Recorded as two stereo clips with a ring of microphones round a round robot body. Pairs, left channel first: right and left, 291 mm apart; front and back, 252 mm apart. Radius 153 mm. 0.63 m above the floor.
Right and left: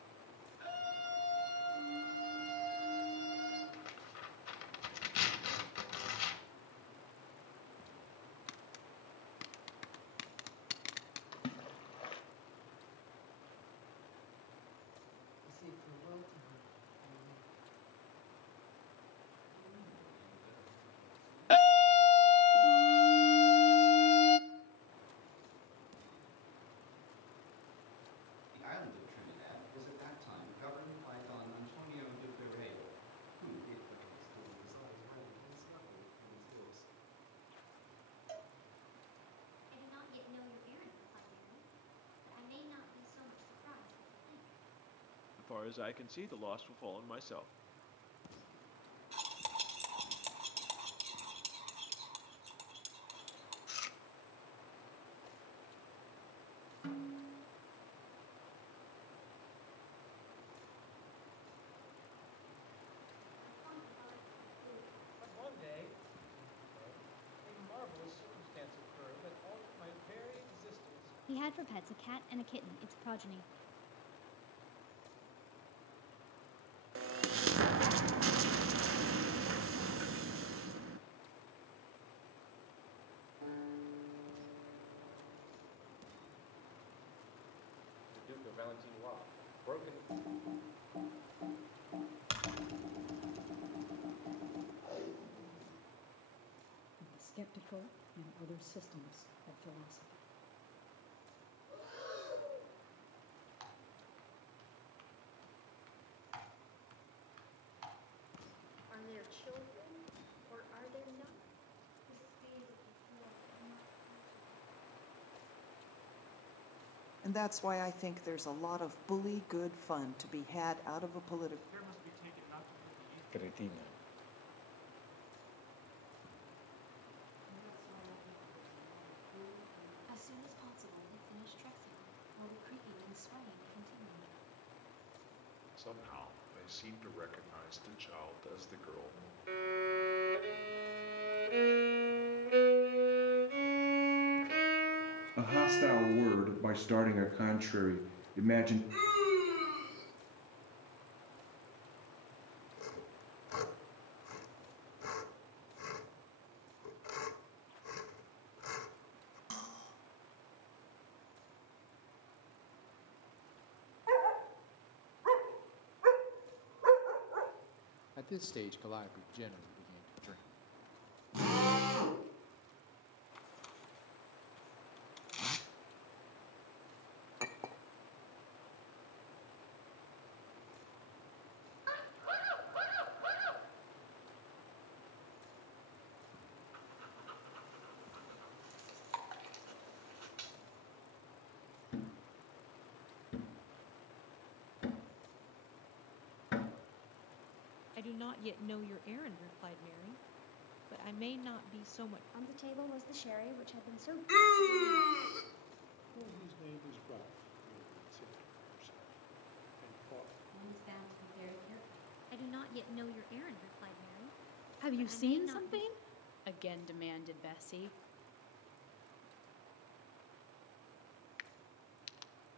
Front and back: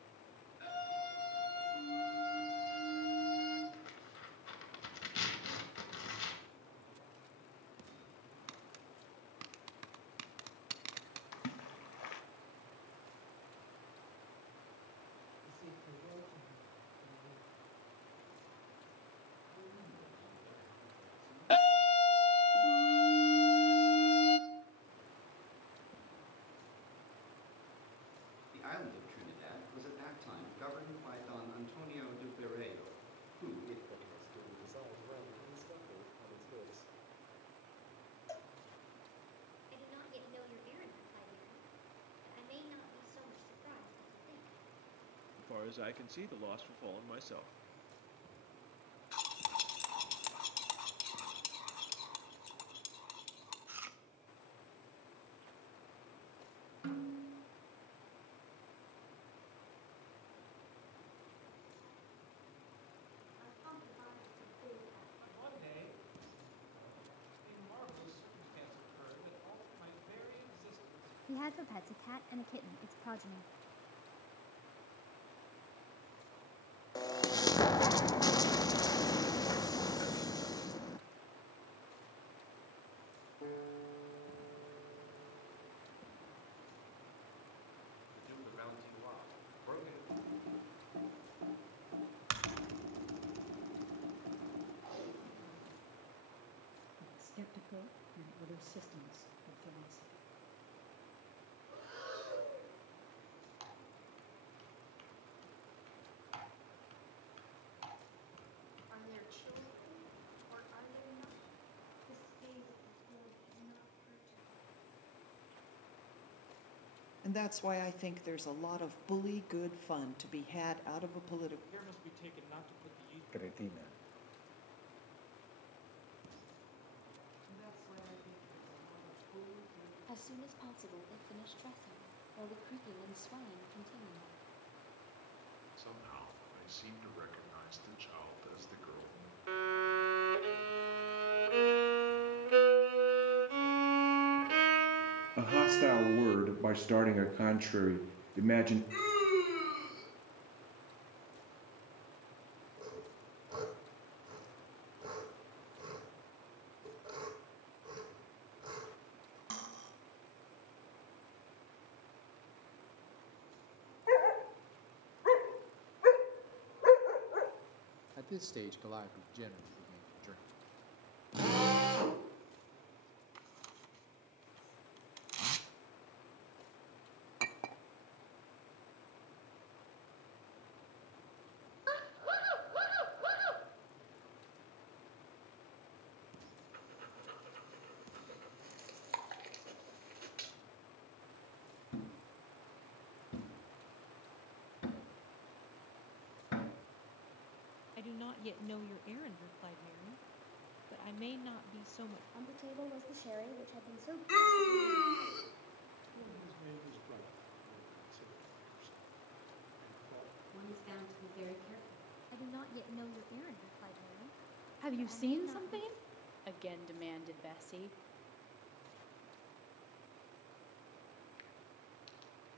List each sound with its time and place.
0.6 s a scream: 50° left, 6 m; by 3.6 s 55° left, 4.5 m
3.7 s tearing paper: 50° right, 1.7 m
8.5 s tapping: 145° right, 0.8 m
11.3 s a splash: 15° right, 1.0 m
15.4 s a woman speaking: 120° right, 1.8 m
19.5 s a man speaking: 60° left, 10 m
21.5 s a scream: 45° right, 0.6 m
28.5 s a man speaking: 95° left, 6.5 m
33.9 s a man speaking: 115° left, 3.5 m
38.3 s a cowbell: 80° left, 1.2 m
39.7 s a woman speaking: 120° left, 3.5 m
45.4 s a man speaking: 175° right, 0.6 m
49.1 s cutlery clinking: 20° left, 1.3 m
53.7 s chewing: 105° right, 0.7 m
56.8 s a snare drum: 140° left, 4.5 m
63.4 s a woman speaking: 100° left, 8.5 m
65.2 s a man speaking: straight behind, 4 m
71.3 s a woman speaking: 60° right, 0.5 m
77.0 s an explosion: 70° left, 0.6 m
83.4 s a guitar: 60° left, 7.5 m
88.2 s a man speaking: 15° right, 2.5 m
90.1 s typing on a keyboard: 160° left, 1.9 m
94.8 s tape being pulled: 170° right, 3 m
97.0 s a man speaking: 155° right, 1.0 m
101.7 s breathing: 145° left, 4 m
103.6 s typing on a keyboard: 115° left, 2.5 m
108.9 s a woman speaking: 175° left, 3 m
112.1 s a woman speaking: 60° left, 7.5 m
117.2 s a woman speaking: 20° right, 0.9 m
121.7 s a man speaking: 65° left, 2.5 m
123.3 s a man speaking: 70° right, 0.7 m
127.5 s a woman speaking: 85° left, 6.5 m
130.1 s a woman speaking: 70° left, 1.9 m
135.8 s a man speaking: straight behind, 2.5 m
139.5 s a violin: 150° left, 1.1 m
145.4 s a man speaking: 135° left, 1.5 m
148.9 s a scream: 55° left, 6 m
152.8 s sawing: 105° right, 1.6 m
159.5 s cutlery clinking: 140° left, 3 m
164.1 s a dog barking: 50° left, 0.7 m
168.2 s a man speaking: 135° right, 1.0 m
171.3 s a drill: 110° left, 5 m
173.3 s tearing paper: straight behind, 0.8 m
177.4 s a clink: 170° left, 0.8 m
181.9 s a scream: 110° left, 2.5 m
186.7 s breathing: 125° left, 1.8 m
191.9 s a thud: 35° right, 1.7 m
198.0 s a woman speaking: 40° right, 0.6 m
202.3 s a woman speaking: 100° right, 1.2 m
204.3 s a scream: 40° right, 3 m
206.2 s a man speaking: 155° right, 1.7 m
210.5 s a woman speaking: 95° left, 9 m
212.3 s a woman speaking: 70° right, 1.0 m
214.8 s a woman speaking: 90° right, 0.7 m
221.4 s a crack: 75° right, 0.7 m